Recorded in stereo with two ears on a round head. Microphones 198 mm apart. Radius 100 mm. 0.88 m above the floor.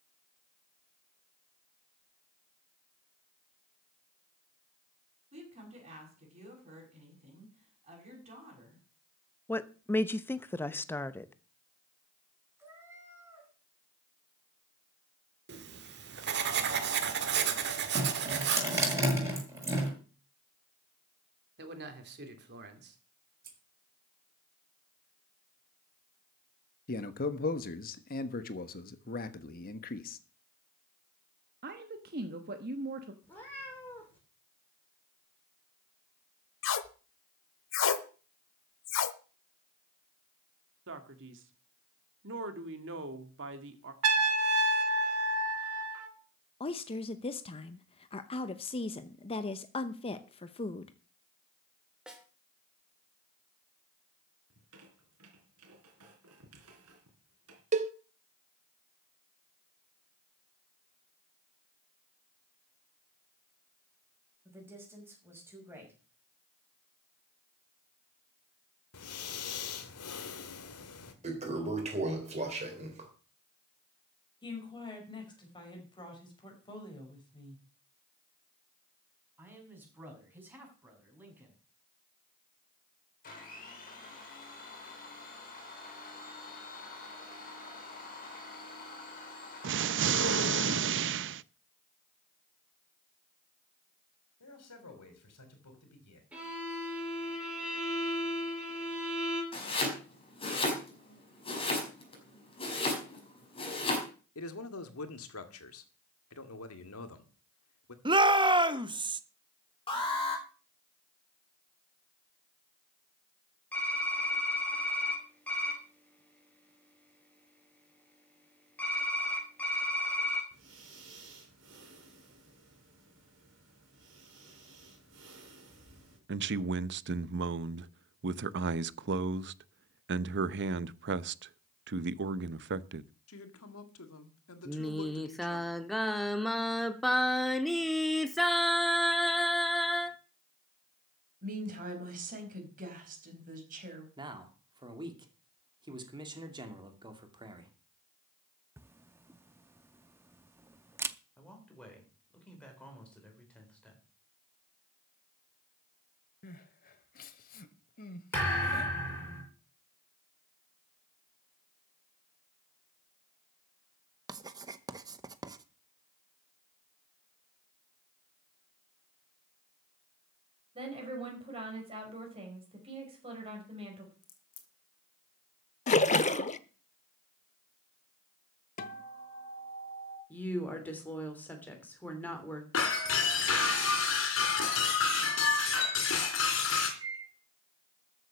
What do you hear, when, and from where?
5.3 s a woman speaking: 30° right (ahead or behind), 6.5 m
9.5 s a woman speaking: 10° left (ahead or behind), 0.8 m
12.6 s a cat meowing: 10° right (ahead or behind), 5 m
15.5 s writing: 50° right (ahead or behind), 1.6 m
17.9 s dripping: 15° right (ahead or behind), 7 m
21.6 s a man speaking: 50° right (ahead or behind), 3 m
23.4 s scissors: 40° right (ahead or behind), 4 m
26.9 s a man speaking: 40° left (ahead or behind), 1.3 m
31.6 s a woman speaking: 45° right (ahead or behind), 1.1 m
33.2 s a cat meowing: 10° left (ahead or behind), 6.5 m
36.6 s tape being pulled: 60° left (ahead or behind), 1.0 m
40.9 s a man speaking: 55° right (ahead or behind), 2 m
44.0 s a trumpet: 70° right (ahead or behind), 2 m
46.6 s a woman speaking: 25° left (ahead or behind), 0.8 m
52.1 s a snare drum: 5° right (ahead or behind), 3 m
54.5 s a squeak: 70° right (ahead or behind), 3.5 m
57.7 s a cowbell: 35° right (ahead or behind), 1.1 m
64.5 s a woman speaking: 10° right (ahead or behind), 6 m
68.9 s breathing: 70° left (ahead or behind), 2 m
71.2 s a toilet flushing: 30° right (ahead or behind), 4 m
74.4 s a woman speaking: 20° left (ahead or behind), 5.5 m
79.4 s a man speaking: 10° right (ahead or behind), 6 m
83.2 s a blender: 40° left (ahead or behind), 4.5 m
89.6 s an explosion: 55° right (ahead or behind), 0.5 m
94.4 s a man speaking: 80° left, 3.5 m
96.3 s a violin: 5° right (ahead or behind), 6.5 m
99.5 s chopping: 25° left (ahead or behind), 5.5 m
104.3 s a man speaking: 70° left (ahead or behind), 1.9 m
108.0 s a shout: 20° right (ahead or behind), 1.0 m
109.9 s an alarm: 25° left (ahead or behind), 4 m
113.7 s typing on a keyboard: 10° left (ahead or behind), 5 m
120.5 s breathing: 55° right (ahead or behind), 5.5 m
126.3 s a man speaking: 55° right (ahead or behind), 0.7 m
133.3 s a woman speaking: 70° left (ahead or behind), 2 m
134.7 s singing: centre (ahead or behind), 0.8 m
141.4 s a woman speaking: 40° right (ahead or behind), 4.5 m
144.2 s a man speaking: 20° right (ahead or behind), 2.5 m
148.8 s a camera shutter: 10° right (ahead or behind), 0.5 m
151.4 s a man speaking: 5° left (ahead or behind), 4 m
156.4 s crying: 40° left (ahead or behind), 1.1 m
158.3 s a thud: 10° left (ahead or behind), 7 m
164.3 s writing: 15° right (ahead or behind), 0.8 m
170.8 s a woman speaking: 25° right (ahead or behind), 5 m
174.2 s a crack: 55° left (ahead or behind), 3 m
175.9 s a splash: 35° left (ahead or behind), 0.7 m
178.8 s a guitar: 40° left (ahead or behind), 1.5 m
180.3 s a woman speaking: 10° left (ahead or behind), 3 m
182.7 s breaking glass: 60° left (ahead or behind), 3.5 m
187.0 s a microwave: 20° right (ahead or behind), 3 m